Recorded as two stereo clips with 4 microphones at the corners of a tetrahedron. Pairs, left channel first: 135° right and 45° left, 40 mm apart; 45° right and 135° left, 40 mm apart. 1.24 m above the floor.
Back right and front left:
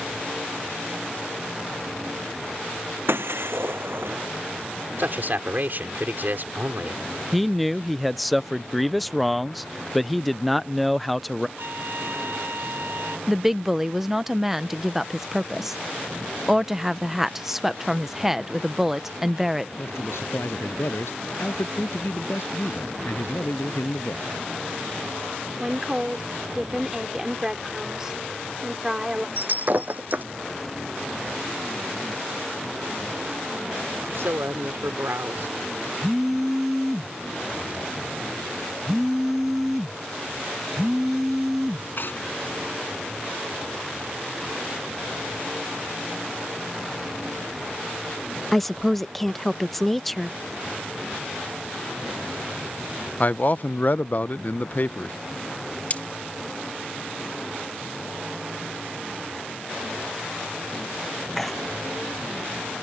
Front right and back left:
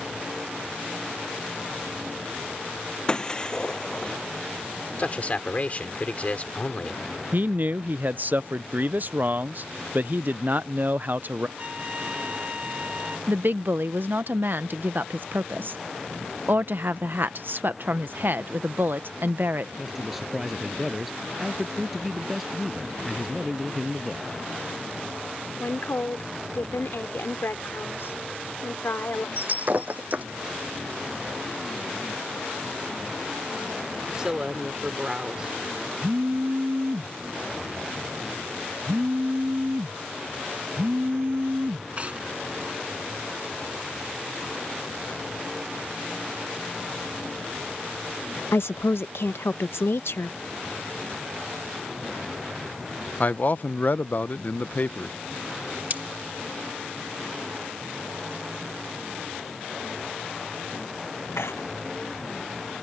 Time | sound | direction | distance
3.1 | breaking glass | 20° left | ?
5.0 | a man speaking | 5° left | ?
7.3 | a man speaking | 135° left | ?
11.6 | a trumpet | 75° left | ?
13.3 | a woman speaking | 125° left | ?
19.8 | a man speaking | 140° right | ?
25.6 | a woman speaking | 30° right | ?
29.4 | breaking glass | 90° left | ?
34.1 | a woman speaking | 65° left | ?
36.0 | a phone buzzing | 125° left | ?
42.0 | tearing paper | 170° right | ?
48.5 | a woman speaking | 50° right | ?
53.2 | a man speaking | 90° right | ?
55.9 | cutlery clinking | 175° left | ?
61.4 | tearing paper | 50° right | ?